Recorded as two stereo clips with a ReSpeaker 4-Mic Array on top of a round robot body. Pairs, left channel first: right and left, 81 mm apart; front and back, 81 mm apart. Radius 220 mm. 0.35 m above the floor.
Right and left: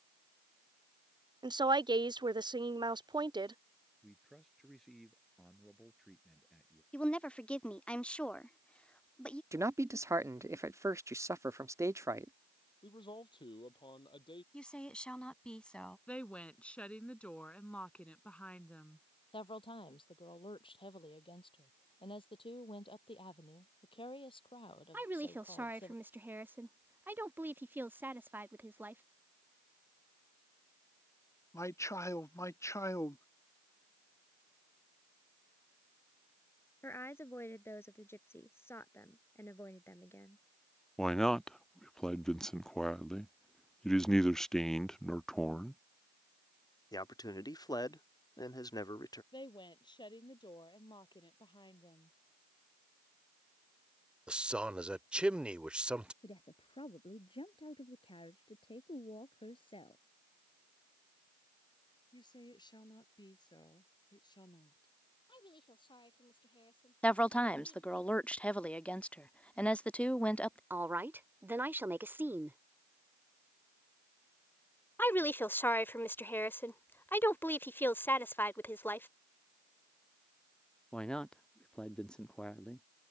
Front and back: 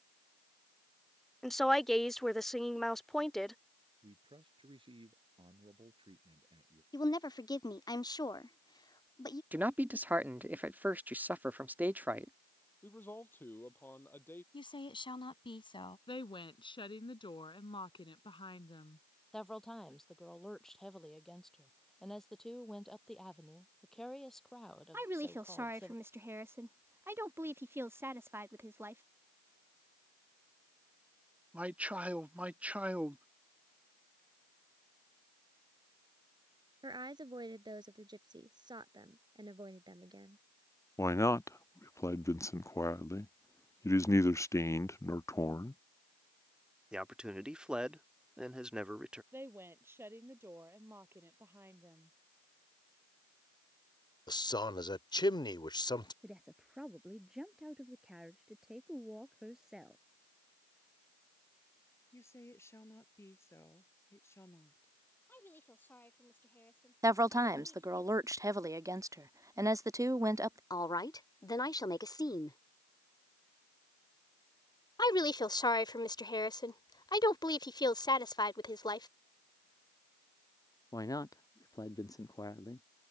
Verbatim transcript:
And so I gazed where the Singing Mouse pointed. We trust to receive honorable treatment at your... You will never forgive me, I'm sure. But you... Do not be disheartened if at first you suffer from stage fright. We resolve, too, upon a date... You say it shall not be so. They went, shutting the door and locking it behind them. Several times the girl lurched heavily against her, and as the two went up the avenue, the curious crowd of I really feel sorry for Mister Harrison. I don't believe he feels satisfied with his life. My child, my child. Her eyes avoided those of the gypsy, sought them, and avoided them again. Why not? Replied Vincent quietly. It is neither stained nor torn. The opportunity fled, and has never returned. They went, shutting the door and locking it behind them. The sun is a chimney which some... Odessa probably jumped out of the carriage to take a walk herself. You say it shall not be so. It shall not. I really feel sorry for Mister Harrison. Several times the girl lurched heavily against her, and as the two went up... All right, then I shall make a scene. I really feel sorry for Mister Harrison. I don't believe he feels satisfied with his life. Why not? Replied Vincent quietly.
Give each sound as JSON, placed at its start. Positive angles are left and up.
{"t": 1.4, "sound": "a woman speaking", "azimuth_deg": 85}
{"t": 4.0, "sound": "a man speaking", "azimuth_deg": 180}
{"t": 6.9, "sound": "a woman speaking", "azimuth_deg": -15}
{"t": 9.5, "sound": "a man speaking", "azimuth_deg": 120}
{"t": 12.8, "sound": "a man speaking", "azimuth_deg": -65}
{"t": 14.5, "sound": "a woman speaking", "azimuth_deg": -10}
{"t": 16.1, "sound": "a woman speaking", "azimuth_deg": -15}
{"t": 19.3, "sound": "a woman speaking", "azimuth_deg": -85}
{"t": 24.9, "sound": "a woman speaking", "azimuth_deg": 140}
{"t": 31.5, "sound": "a man speaking", "azimuth_deg": -115}
{"t": 36.8, "sound": "a woman speaking", "azimuth_deg": -150}
{"t": 41.0, "sound": "a man speaking", "azimuth_deg": -10}
{"t": 46.9, "sound": "a man speaking", "azimuth_deg": -105}
{"t": 49.3, "sound": "a woman speaking", "azimuth_deg": -120}
{"t": 54.3, "sound": "a man speaking", "azimuth_deg": 15}
{"t": 56.2, "sound": "a woman speaking", "azimuth_deg": -95}
{"t": 62.1, "sound": "a woman speaking", "azimuth_deg": -60}
{"t": 65.3, "sound": "a woman speaking", "azimuth_deg": -70}
{"t": 67.0, "sound": "a woman speaking", "azimuth_deg": -160}
{"t": 70.7, "sound": "a woman speaking", "azimuth_deg": 25}
{"t": 75.0, "sound": "a woman speaking", "azimuth_deg": -25}
{"t": 80.9, "sound": "a man speaking", "azimuth_deg": -15}